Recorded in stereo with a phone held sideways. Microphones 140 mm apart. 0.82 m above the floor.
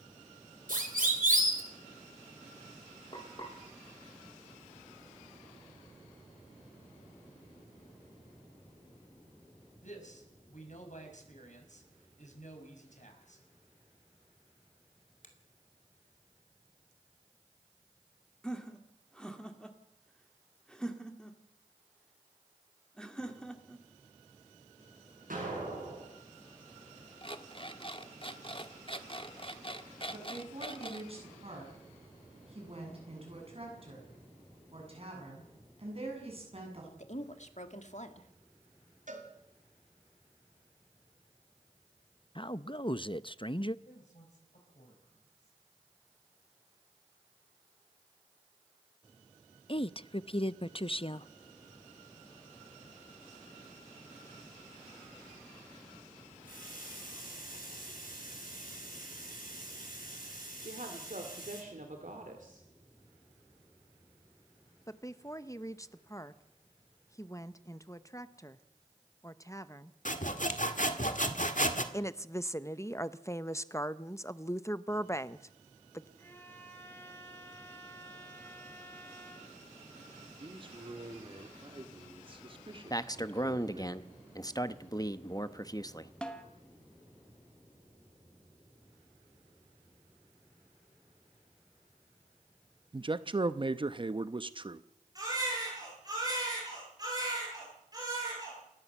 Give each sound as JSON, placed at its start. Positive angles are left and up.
{"t": 0.7, "sound": "a siren", "side_deg": -75, "distance_m": 3.5}
{"t": 3.1, "sound": "frying", "side_deg": 35, "distance_m": 7.5}
{"t": 9.8, "sound": "a man speaking", "side_deg": 60, "distance_m": 5.5}
{"t": 15.2, "sound": "a finger snap", "side_deg": 60, "distance_m": 3.0}
{"t": 18.4, "sound": "laughter", "side_deg": 5, "distance_m": 1.6}
{"t": 25.3, "sound": "an explosion", "side_deg": -75, "distance_m": 8.0}
{"t": 27.2, "sound": "an alarm clock", "side_deg": 40, "distance_m": 1.1}
{"t": 30.1, "sound": "a woman speaking", "side_deg": -45, "distance_m": 8.0}
{"t": 37.0, "sound": "a woman speaking", "side_deg": 55, "distance_m": 1.9}
{"t": 39.1, "sound": "a cowbell", "side_deg": -65, "distance_m": 2.5}
{"t": 42.4, "sound": "a man speaking", "side_deg": 35, "distance_m": 0.5}
{"t": 43.9, "sound": "a woman speaking", "side_deg": 60, "distance_m": 4.5}
{"t": 49.7, "sound": "a woman speaking", "side_deg": 40, "distance_m": 0.5}
{"t": 56.4, "sound": "a running tap", "side_deg": 85, "distance_m": 8.5}
{"t": 60.6, "sound": "a woman speaking", "side_deg": -70, "distance_m": 2.5}
{"t": 64.9, "sound": "a woman speaking", "side_deg": 20, "distance_m": 0.9}
{"t": 70.0, "sound": "sawing", "side_deg": 65, "distance_m": 1.6}
{"t": 71.9, "sound": "a woman speaking", "side_deg": 20, "distance_m": 0.5}
{"t": 76.2, "sound": "a violin", "side_deg": 15, "distance_m": 3.5}
{"t": 80.3, "sound": "a man speaking", "side_deg": -40, "distance_m": 2.5}
{"t": 82.9, "sound": "a man speaking", "side_deg": 25, "distance_m": 0.9}
{"t": 86.2, "sound": "a snare drum", "side_deg": 5, "distance_m": 1.8}
{"t": 92.9, "sound": "a man speaking", "side_deg": -35, "distance_m": 0.6}
{"t": 95.2, "sound": "a baby crying", "side_deg": -25, "distance_m": 8.0}